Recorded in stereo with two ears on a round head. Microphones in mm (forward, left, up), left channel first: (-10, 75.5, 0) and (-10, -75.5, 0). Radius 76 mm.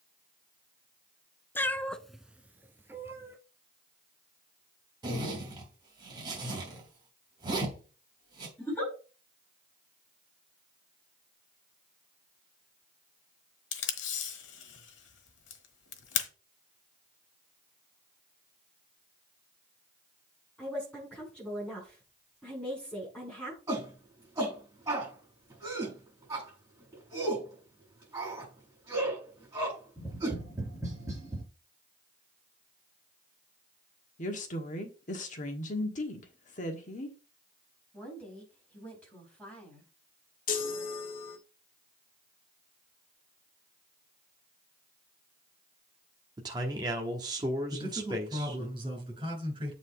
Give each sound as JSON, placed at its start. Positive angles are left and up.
{"t": 1.6, "sound": "a cat meowing", "side_deg": 10, "distance_m": 0.6}
{"t": 5.0, "sound": "a zipper", "side_deg": -25, "distance_m": 2.5}
{"t": 8.6, "sound": "a giggle", "side_deg": 10, "distance_m": 5.0}
{"t": 13.7, "sound": "tape being pulled", "side_deg": 75, "distance_m": 1.3}
{"t": 20.6, "sound": "a woman speaking", "side_deg": 10, "distance_m": 5.0}
{"t": 23.7, "sound": "a shout", "side_deg": -20, "distance_m": 6.0}
{"t": 30.0, "sound": "tapping", "side_deg": -20, "distance_m": 4.0}
{"t": 34.2, "sound": "a woman speaking", "side_deg": 45, "distance_m": 1.4}
{"t": 37.9, "sound": "a woman speaking", "side_deg": 10, "distance_m": 4.0}
{"t": 40.5, "sound": "a chime", "side_deg": 50, "distance_m": 1.3}
{"t": 46.4, "sound": "a man speaking", "side_deg": -25, "distance_m": 1.0}
{"t": 47.7, "sound": "a man speaking", "side_deg": -30, "distance_m": 4.5}